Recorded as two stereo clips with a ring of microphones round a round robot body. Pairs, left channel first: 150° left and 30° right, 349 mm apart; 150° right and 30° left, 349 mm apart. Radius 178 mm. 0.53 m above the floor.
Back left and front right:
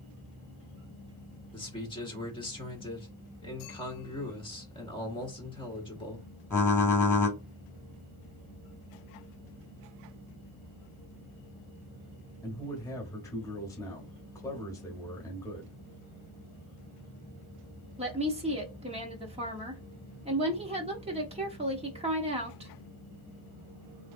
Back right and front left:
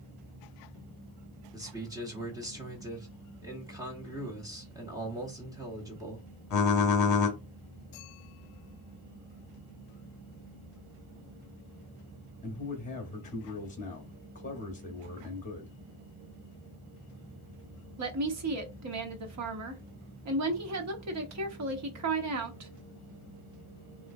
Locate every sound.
1.5 s a man speaking: 95° left, 1.2 m
6.5 s typing on a keyboard: 130° right, 1.0 m
12.4 s a man speaking: 145° right, 1.1 m
18.0 s a woman speaking: 35° left, 1.0 m